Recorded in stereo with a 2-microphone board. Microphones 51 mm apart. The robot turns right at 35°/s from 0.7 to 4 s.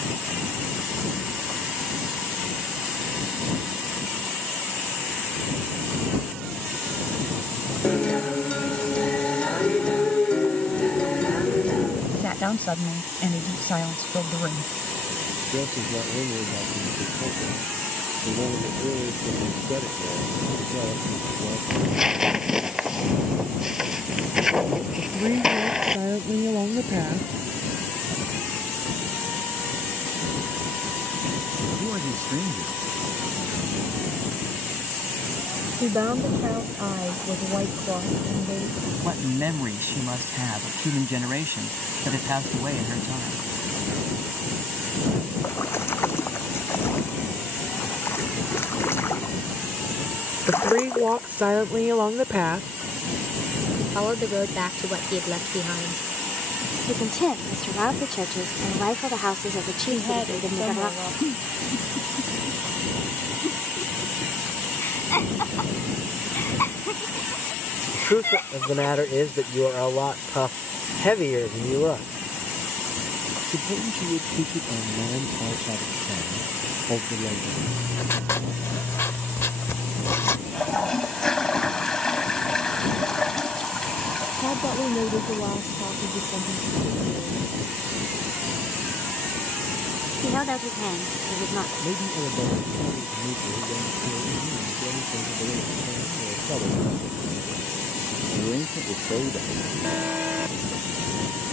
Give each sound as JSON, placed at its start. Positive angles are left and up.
{"t": 7.8, "sound": "a guitar", "side_deg": 20}
{"t": 12.1, "sound": "a woman speaking", "side_deg": 35}
{"t": 15.5, "sound": "a man speaking", "side_deg": -45}
{"t": 21.7, "sound": "tearing paper", "side_deg": -10}
{"t": 25.0, "sound": "a woman speaking", "side_deg": -85}
{"t": 31.8, "sound": "a man speaking", "side_deg": -70}
{"t": 35.8, "sound": "a woman speaking", "side_deg": -55}
{"t": 38.9, "sound": "a man speaking", "side_deg": -50}
{"t": 45.4, "sound": "a splash", "side_deg": 55}
{"t": 50.5, "sound": "a woman speaking", "side_deg": -35}
{"t": 53.8, "sound": "a woman speaking", "side_deg": -10}
{"t": 56.9, "sound": "a woman speaking", "side_deg": 10}
{"t": 59.9, "sound": "a woman speaking", "side_deg": -5}
{"t": 61.2, "sound": "a giggle", "side_deg": 55}
{"t": 67.9, "sound": "a man speaking", "side_deg": 30}
{"t": 73.5, "sound": "a man speaking", "side_deg": -15}
{"t": 77.7, "sound": "writing", "side_deg": 55}
{"t": 80.5, "sound": "a toilet flushing", "side_deg": 10}
{"t": 84.4, "sound": "a woman speaking", "side_deg": 70}
{"t": 90.2, "sound": "a woman speaking", "side_deg": 20}
{"t": 91.8, "sound": "a man speaking", "side_deg": 15}
{"t": 98.3, "sound": "a man speaking", "side_deg": 30}
{"t": 99.8, "sound": "an alarm", "side_deg": -35}